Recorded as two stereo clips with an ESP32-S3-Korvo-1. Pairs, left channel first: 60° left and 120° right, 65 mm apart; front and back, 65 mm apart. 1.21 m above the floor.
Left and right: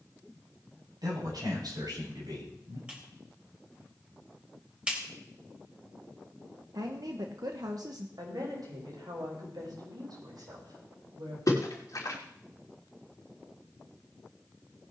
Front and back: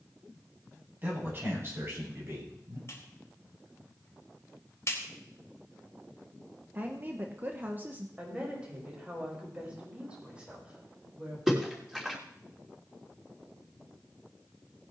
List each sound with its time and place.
1.0 s a man speaking: 125° right, 8 m; by 2.8 s 135° right, 7 m
2.9 s a clap: 45° right, 4 m
6.8 s a woman speaking: 120° right, 1.1 m
8.2 s a woman speaking: 105° right, 6 m
11.5 s a splash: 95° left, 3 m